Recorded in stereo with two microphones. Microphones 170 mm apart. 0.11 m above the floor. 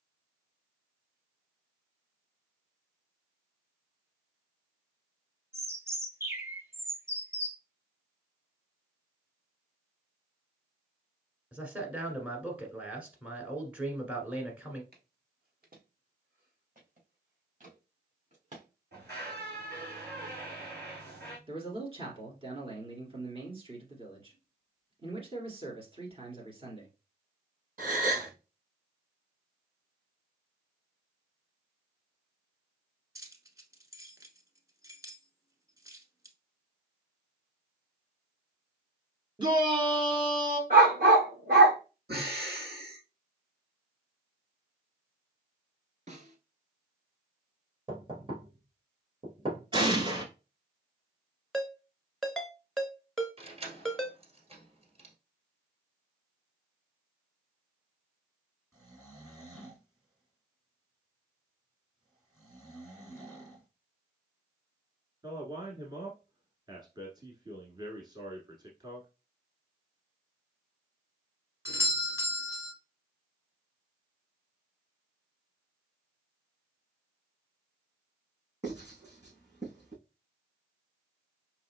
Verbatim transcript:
As I sat down to my book at last, my old dream about Lena coming There was a little chapel down a lane leading from the main street of the village, in which there was service three times every Sunday. Shall I wind him up? Asked Betsy, feeling very sorry for Tick-Tock.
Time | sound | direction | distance
5.5 | a bird | 15° right (ahead or behind) | 0.8 m
11.5 | a man speaking | 10° right (ahead or behind) | 1.4 m
14.9 | footsteps | 70° right (ahead or behind) | 1.8 m
18.9 | a squeak | 80° right | 3 m
21.5 | a man speaking | 35° right (ahead or behind) | 2.0 m
27.8 | a gasp | 55° right (ahead or behind) | 2.5 m
33.1 | keys jangling | 20° right (ahead or behind) | 0.9 m
39.4 | a shout | 25° right (ahead or behind) | 1.6 m
40.7 | a dog barking | 65° right (ahead or behind) | 3.5 m
42.1 | breathing | 75° right (ahead or behind) | 2.5 m
46.1 | a snare drum | 45° right (ahead or behind) | 1.0 m
47.9 | knocking | 35° right (ahead or behind) | 1.8 m
49.7 | an explosion | 30° right (ahead or behind) | 1.1 m
51.5 | a ringtone | 5° left (ahead or behind) | 0.8 m
53.4 | keys jangling | 35° right (ahead or behind) | 1.7 m
58.7 | snoring | 5° right (ahead or behind) | 1.7 m
65.2 | a man speaking | 25° right (ahead or behind) | 1.2 m
71.7 | a doorbell | 15° right (ahead or behind) | 1.5 m
78.6 | writing | 45° right (ahead or behind) | 3.5 m